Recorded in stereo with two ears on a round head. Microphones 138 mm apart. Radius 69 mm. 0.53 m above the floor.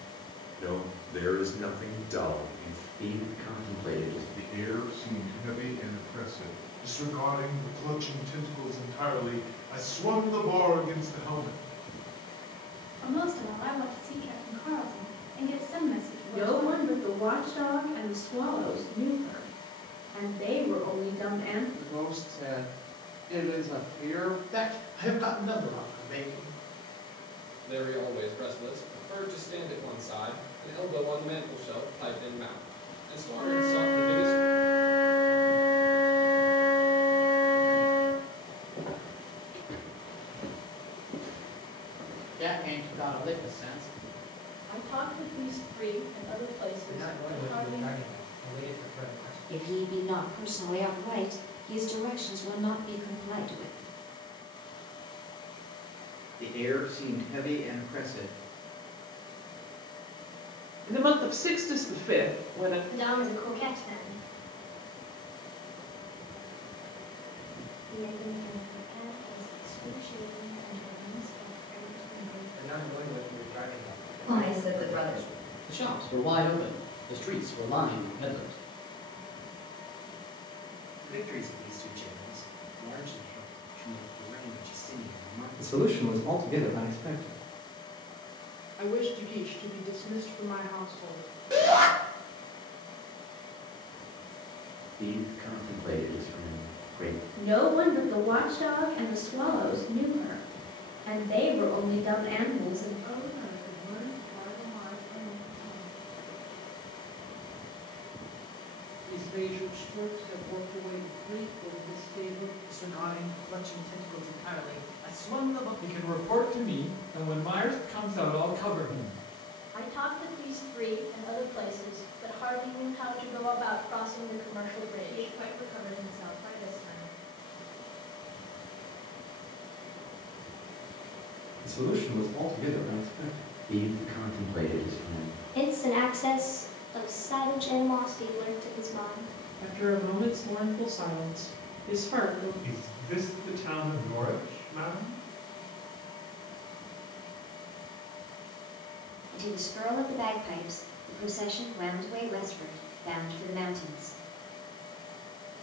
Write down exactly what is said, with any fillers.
No, there is nothing dull in being contemplated. The air seemed heavy and oppressive. Disregarding the clutching tentacles entirely, I swung the bar against the helmet. But most of all, I want to see Captain Carlton and get some message. No one but the watchdog and the swallows knew her, and they were only dumb animals. The ghost said, "It is a fear that I have gotten number of the making." Larry, always restless, preferred to stand at one side, an elbow on the mantel shelf, pipe in mouth, and Stoddard sought the biggest. That ain't got a lick of sense. I talked with these three and other places. I'm not going with hardly... you dining room. I waited for further questions. If he be not personally upright, his directions will not be complied with. The air seemed heavy and oppressive. In the month of Sixtus the Fifth, when a... Madame is a coquette, then. The agony in her head was excruciating, and her wings felt ready to invade. And I'm going with your driving room. I said the brothers. The shops were wide open. The streets were lined with peddlers. The victories of these two generals largely helped to make the reign of Justinian remarkable. The solution was altogether unexpected. I wish to Guiche to be dismissed from my household. The youth contemplated his friend greatly. No one but the watchdog and the swallows knew her, and they were only dumb animals. And oh, that I could learn to bridle my tongue. These facial strokes have worked away great over this table. Disregarding the clutching tentacles entirely, I swung the book. He can report to me, and when Myers comes out, I'll cover him. I talked with these three and other places, but hardly knew how to go about crossing the commercial bridge. He had quite recovered himself by this time. The solution was altogether unexpected. The youth contemplated his friend. Instant access of savage animosity lurked in his mind. After a moment's mournful silence, his heart opened. Is this the town of Norwich, madam? To the skirl of the bagpipes, the procession wound away westward, bound for the mountains.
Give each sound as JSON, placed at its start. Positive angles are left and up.
{"t": 0.6, "sound": "a man speaking", "side_deg": 15, "distance_m": 0.6}
{"t": 3.0, "sound": "a man speaking", "side_deg": 15, "distance_m": 1.1}
{"t": 4.3, "sound": "a man speaking", "side_deg": -15, "distance_m": 1.6}
{"t": 6.8, "sound": "a man speaking", "side_deg": -20, "distance_m": 1.1}
{"t": 13.0, "sound": "a woman speaking", "side_deg": 15, "distance_m": 1.7}
{"t": 16.2, "sound": "a woman speaking", "side_deg": 15, "distance_m": 1.2}
{"t": 21.8, "sound": "a woman speaking", "side_deg": -30, "distance_m": 0.8}
{"t": 24.5, "sound": "a man speaking", "side_deg": 5, "distance_m": 1.4}
{"t": 27.7, "sound": "a man speaking", "side_deg": -50, "distance_m": 1.5}
{"t": 33.3, "sound": "a flute", "side_deg": -5, "distance_m": 1.5}
{"t": 38.8, "sound": "footsteps", "side_deg": 25, "distance_m": 1.0}
{"t": 42.4, "sound": "a man speaking", "side_deg": -5, "distance_m": 1.7}
{"t": 44.7, "sound": "a woman speaking", "side_deg": -40, "distance_m": 1.4}
{"t": 46.9, "sound": "a man speaking", "side_deg": -40, "distance_m": 1.9}
{"t": 49.5, "sound": "a woman speaking", "side_deg": 35, "distance_m": 1.0}
{"t": 56.4, "sound": "a man speaking", "side_deg": 15, "distance_m": 1.0}
{"t": 60.9, "sound": "a woman speaking", "side_deg": -15, "distance_m": 0.6}
{"t": 62.9, "sound": "a woman speaking", "side_deg": 30, "distance_m": 1.8}
{"t": 67.9, "sound": "a woman speaking", "side_deg": -15, "distance_m": 1.6}
{"t": 72.6, "sound": "a man speaking", "side_deg": -45, "distance_m": 1.4}
{"t": 74.3, "sound": "a woman speaking", "side_deg": -15, "distance_m": 1.6}
{"t": 75.7, "sound": "a man speaking", "side_deg": 35, "distance_m": 0.8}
{"t": 81.0, "sound": "a man speaking", "side_deg": -15, "distance_m": 1.2}
{"t": 85.6, "sound": "a man speaking", "side_deg": -15, "distance_m": 1.2}
{"t": 88.8, "sound": "a woman speaking", "side_deg": 10, "distance_m": 1.3}
{"t": 91.5, "sound": "a shout", "side_deg": -25, "distance_m": 0.8}
{"t": 95.0, "sound": "a man speaking", "side_deg": -20, "distance_m": 0.8}
{"t": 97.4, "sound": "a woman speaking", "side_deg": -35, "distance_m": 1.2}
{"t": 103.0, "sound": "a woman speaking", "side_deg": -25, "distance_m": 1.6}
{"t": 109.1, "sound": "a man speaking", "side_deg": -20, "distance_m": 0.8}
{"t": 112.7, "sound": "a man speaking", "side_deg": 0, "distance_m": 1.0}
{"t": 115.8, "sound": "a man speaking", "side_deg": 30, "distance_m": 1.4}
{"t": 119.7, "sound": "a woman speaking", "side_deg": 15, "distance_m": 0.9}
{"t": 125.1, "sound": "a woman speaking", "side_deg": -35, "distance_m": 1.1}
{"t": 131.6, "sound": "a man speaking", "side_deg": -25, "distance_m": 1.5}
{"t": 133.7, "sound": "a man speaking", "side_deg": -20, "distance_m": 1.9}
{"t": 135.6, "sound": "a woman speaking", "side_deg": 35, "distance_m": 0.8}
{"t": 139.6, "sound": "a woman speaking", "side_deg": -30, "distance_m": 1.1}
{"t": 142.6, "sound": "a man speaking", "side_deg": -45, "distance_m": 1.9}
{"t": 149.3, "sound": "a woman speaking", "side_deg": -40, "distance_m": 1.0}